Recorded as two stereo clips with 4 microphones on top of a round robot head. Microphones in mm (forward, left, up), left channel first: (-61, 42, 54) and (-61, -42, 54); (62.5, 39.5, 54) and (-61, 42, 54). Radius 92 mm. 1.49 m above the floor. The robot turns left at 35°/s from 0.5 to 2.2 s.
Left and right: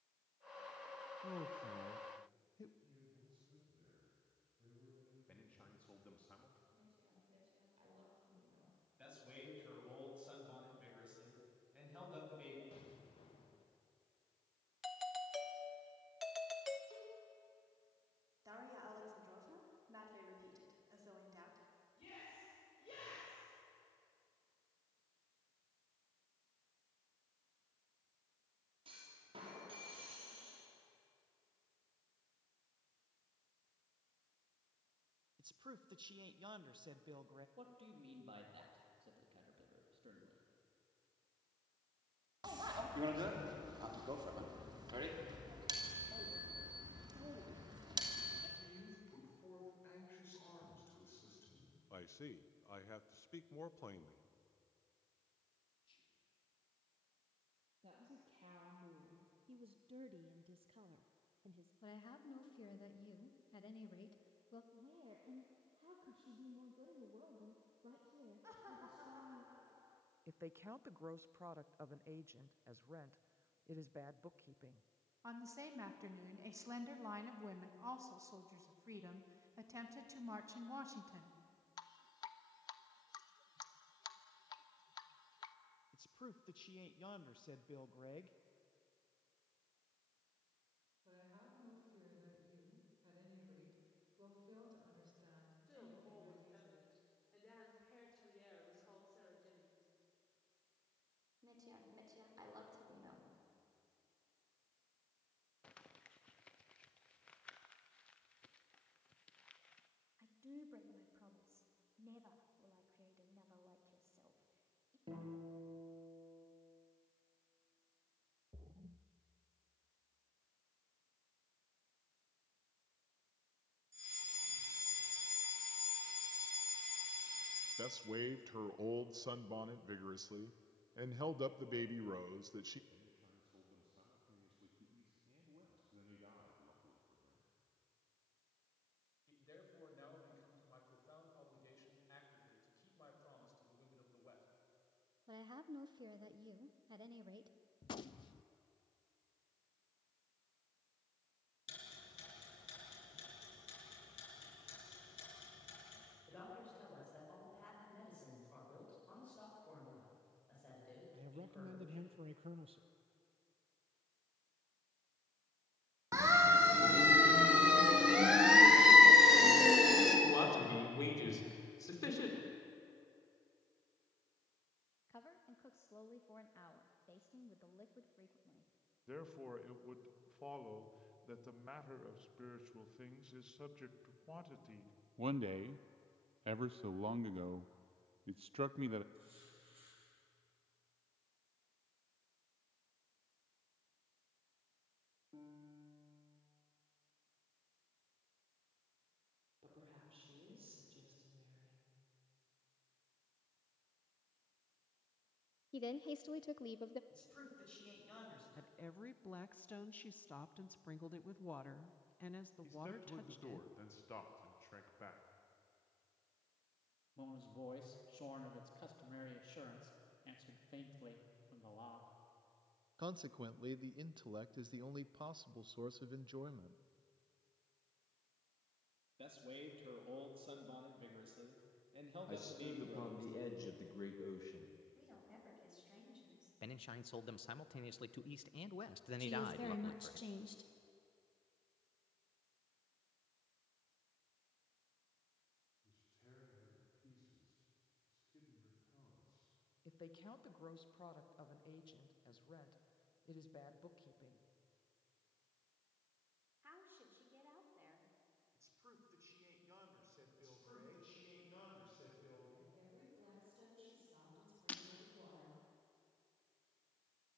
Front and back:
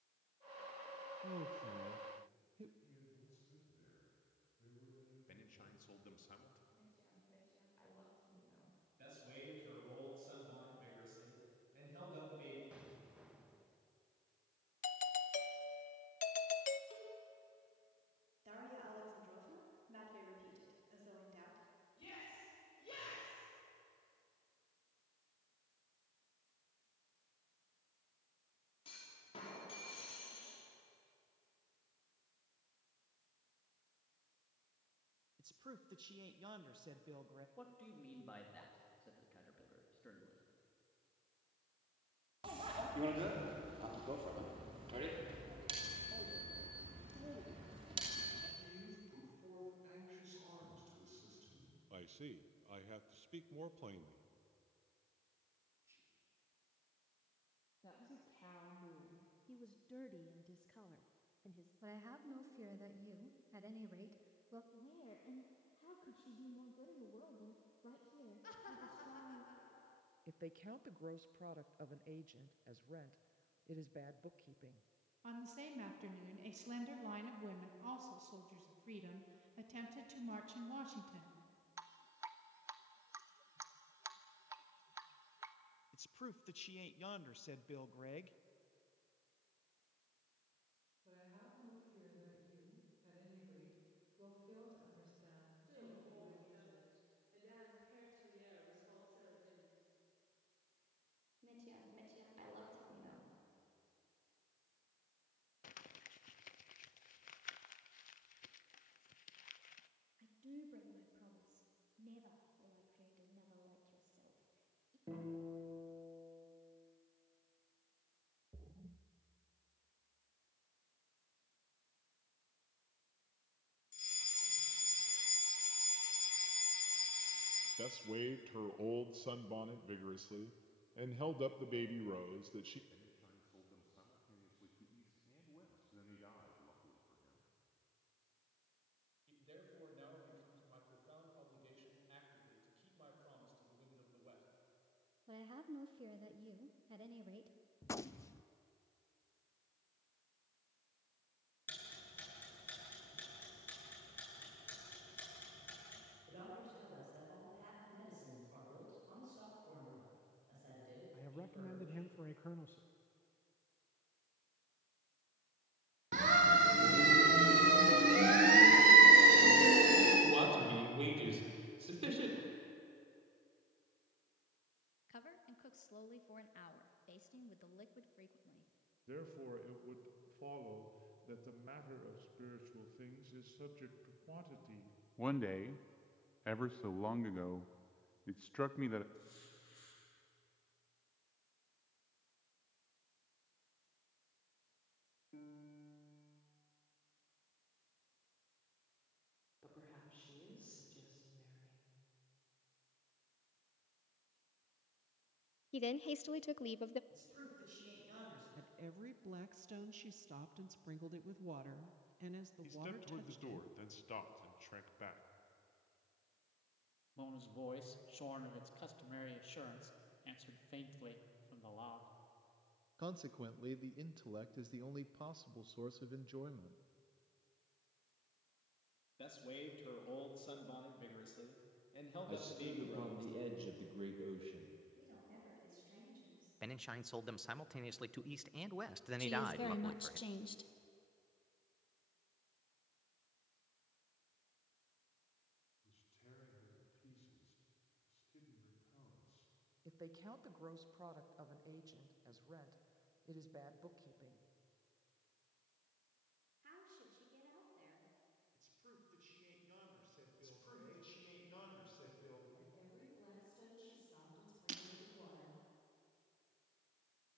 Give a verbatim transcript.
Okay. It- Many of them sit there. They were the Many giants hold them simultaneously. Fish and fish, yes, I love seeing those. Best waved her rolled sunbonnet vigorously and held up the baby. Daria Alexandrovna? Matvey repeated, as though in doubt. Yes! Yes! It's proof that she ain't yonder, said Bill Gray. "What do you mean by that?" said the caterpillar sternly. Oh, wow. You wanna do it? Uh, go for it, bud. Ready? Oh. Oh. Please put forth anxious arms to assist me. I see. I have to speak more plainly. That was a cow mooing. He was dirty and discolored, and his... But I have no fear that you, at any rate, will... Where and how could she do more good in the world than right here, with a strong... If they count the gross product of an agent as rent, it is bad bookkeeping. On the same afternoon, a slender line of women, also soldiers of freedom, attempted to march in Washington. It's proof that she ain't yonder, said Bill Gregg. But I have no fear that you, at any rate, will fail to understand still the whole was evident, and Anne's pere terrier was called Sarah Jennings. Mitya, Mitya, I love telling them. I do bring my promise. Never will I create another like yourself. Bess waved her old sunbonnet vigorously and held up the baby rose that she... Many giants sold them simultaneously to east and west. Then he died, luckily for him. It therefore now becomes my profound obligation actively to keep my promise to the women of the West. But I have no fear that you, at any rate... The doctors tell us that all patent medicines are built on the stock formula. A sedative. I have recommended him for a colonelcy. Who ought to be wages sufficient. Cover and cook slowly for an hour, basting with the liquid frequently. Therefore, it would follow that the matter of spiritual things is subject to quantity. One day, ever so long ago, it struck me that... But perhaps she is just marrying. He then hastily took leave of the... It's proof that she ain't yonder. At every black stone she stopped and sprinkled it with water, and as the he water touched the door, it... then stopped and shrank back. Mona's voice, shorn of its customary assurance, answered faintly from the lock. Consequently, the intellect is the only possible source of enjoyment. Bess waved her old sunbonnet vigorously and held I up the baby rose. I stood upon the edge of the great ocean. We don't ever kiss strangers. Ben and Shine sold them simultaneously to east and west. Then he she died, very luckily much for him. Changed. He's tearing her to pieces, skidding her toes. If they count the gross product of an agent as rent, it is bad bookkeeping. How should she get out there? It's proof that she ain't yonder, said Bill Gray. It's proof that she ain't yonder, said Bill. At every black stone she stopped and sprinkled it with water.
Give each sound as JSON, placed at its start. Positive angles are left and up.
{"t": 1.2, "sound": "a man speaking", "azimuth_deg": 170, "distance_m": 1.0}
{"t": 2.8, "sound": "a man speaking", "azimuth_deg": -45, "distance_m": 8.5}
{"t": 5.3, "sound": "a man speaking", "azimuth_deg": 10, "distance_m": 2.5}
{"t": 6.7, "sound": "a woman speaking", "azimuth_deg": -75, "distance_m": 7.0}
{"t": 9.0, "sound": "a man speaking", "azimuth_deg": -165, "distance_m": 9.0}
{"t": 12.7, "sound": "an explosion", "azimuth_deg": 95, "distance_m": 2.0}
{"t": 14.8, "sound": "a doorbell", "azimuth_deg": -5, "distance_m": 0.9}
{"t": 16.9, "sound": "a cowbell", "azimuth_deg": 40, "distance_m": 4.5}
{"t": 18.4, "sound": "a woman speaking", "azimuth_deg": -140, "distance_m": 4.5}
{"t": 22.0, "sound": "a shout", "azimuth_deg": 45, "distance_m": 6.5}
{"t": 28.9, "sound": "a clunk", "azimuth_deg": -55, "distance_m": 4.5}
{"t": 35.4, "sound": "a man speaking", "azimuth_deg": -120, "distance_m": 1.2}
{"t": 37.6, "sound": "a man speaking", "azimuth_deg": -85, "distance_m": 3.5}
{"t": 42.4, "sound": "a bicycle bell", "azimuth_deg": -125, "distance_m": 2.5}
{"t": 48.6, "sound": "a man speaking", "azimuth_deg": 150, "distance_m": 7.5}
{"t": 51.9, "sound": "a man speaking", "azimuth_deg": 145, "distance_m": 1.1}
{"t": 55.8, "sound": "whispering", "azimuth_deg": 110, "distance_m": 3.0}
{"t": 57.8, "sound": "a woman speaking", "azimuth_deg": -70, "distance_m": 2.0}
{"t": 59.5, "sound": "a woman speaking", "azimuth_deg": -85, "distance_m": 0.8}
{"t": 61.8, "sound": "a woman speaking", "azimuth_deg": 115, "distance_m": 2.5}
{"t": 64.7, "sound": "a woman speaking", "azimuth_deg": -55, "distance_m": 1.9}
{"t": 68.4, "sound": "laughter", "azimuth_deg": -25, "distance_m": 2.0}
{"t": 70.3, "sound": "a woman speaking", "azimuth_deg": -145, "distance_m": 0.5}
{"t": 75.2, "sound": "a woman speaking", "azimuth_deg": -145, "distance_m": 2.0}
{"t": 81.8, "sound": "dripping", "azimuth_deg": 115, "distance_m": 0.8}
{"t": 85.9, "sound": "a man speaking", "azimuth_deg": 35, "distance_m": 0.7}
{"t": 91.0, "sound": "a woman speaking", "azimuth_deg": -125, "distance_m": 7.0}
{"t": 95.7, "sound": "a woman speaking", "azimuth_deg": 170, "distance_m": 5.0}
{"t": 101.4, "sound": "a woman speaking", "azimuth_deg": -135, "distance_m": 5.0}
{"t": 105.6, "sound": "crumpling", "azimuth_deg": 10, "distance_m": 0.6}
{"t": 110.2, "sound": "a woman speaking", "azimuth_deg": -150, "distance_m": 3.0}
{"t": 115.1, "sound": "a guitar", "azimuth_deg": -115, "distance_m": 6.0}
{"t": 118.5, "sound": "a splash", "azimuth_deg": -125, "distance_m": 0.6}
{"t": 123.9, "sound": "a fire alarm", "azimuth_deg": -25, "distance_m": 9.5}
{"t": 127.8, "sound": "a man speaking", "azimuth_deg": -125, "distance_m": 0.7}
{"t": 132.9, "sound": "a man speaking", "azimuth_deg": -75, "distance_m": 2.5}
{"t": 139.3, "sound": "a man speaking", "azimuth_deg": 140, "distance_m": 6.0}
{"t": 145.3, "sound": "a woman speaking", "azimuth_deg": -125, "distance_m": 1.2}
{"t": 147.8, "sound": "a gunshot", "azimuth_deg": 65, "distance_m": 0.6}
{"t": 151.7, "sound": "ticking", "azimuth_deg": 75, "distance_m": 9.5}
{"t": 156.3, "sound": "a woman speaking", "azimuth_deg": 160, "distance_m": 7.0}
{"t": 161.1, "sound": "a man speaking", "azimuth_deg": -80, "distance_m": 0.7}
{"t": 166.1, "sound": "a siren", "azimuth_deg": -145, "distance_m": 3.0}
{"t": 170.2, "sound": "a man speaking", "azimuth_deg": 140, "distance_m": 5.5}
{"t": 175.1, "sound": "a woman speaking", "azimuth_deg": 15, "distance_m": 1.4}
{"t": 179.1, "sound": "a man speaking", "azimuth_deg": -170, "distance_m": 1.8}
{"t": 185.2, "sound": "a man speaking", "azimuth_deg": -85, "distance_m": 0.5}
{"t": 189.1, "sound": "writing", "azimuth_deg": -65, "distance_m": 8.0}
{"t": 195.3, "sound": "a piano", "azimuth_deg": -30, "distance_m": 2.5}
{"t": 199.6, "sound": "a woman speaking", "azimuth_deg": -80, "distance_m": 6.0}
{"t": 205.7, "sound": "a woman speaking", "azimuth_deg": 35, "distance_m": 0.6}
{"t": 207.1, "sound": "a man speaking", "azimuth_deg": 165, "distance_m": 9.0}
{"t": 208.6, "sound": "a woman speaking", "azimuth_deg": 160, "distance_m": 0.8}
{"t": 212.6, "sound": "a man speaking", "azimuth_deg": 20, "distance_m": 1.6}
{"t": 217.2, "sound": "a man speaking", "azimuth_deg": 40, "distance_m": 2.0}
{"t": 223.0, "sound": "a man speaking", "azimuth_deg": -125, "distance_m": 0.6}
{"t": 229.2, "sound": "a man speaking", "azimuth_deg": -60, "distance_m": 2.5}
{"t": 232.3, "sound": "a man speaking", "azimuth_deg": 135, "distance_m": 2.0}
{"t": 234.9, "sound": "a woman speaking", "azimuth_deg": -170, "distance_m": 10.0}
{"t": 236.6, "sound": "a man speaking", "azimuth_deg": 90, "distance_m": 0.8}
{"t": 239.2, "sound": "a woman speaking", "azimuth_deg": 45, "distance_m": 1.6}
{"t": 245.8, "sound": "a man speaking", "azimuth_deg": 30, "distance_m": 5.0}
{"t": 249.8, "sound": "a woman speaking", "azimuth_deg": 120, "distance_m": 1.5}
{"t": 256.6, "sound": "a woman speaking", "azimuth_deg": -155, "distance_m": 4.5}
{"t": 258.6, "sound": "a man speaking", "azimuth_deg": -145, "distance_m": 4.5}
{"t": 260.4, "sound": "a man speaking", "azimuth_deg": 45, "distance_m": 8.0}
{"t": 262.5, "sound": "a woman speaking", "azimuth_deg": -60, "distance_m": 7.5}
{"t": 264.7, "sound": "breaking glass", "azimuth_deg": 160, "distance_m": 1.8}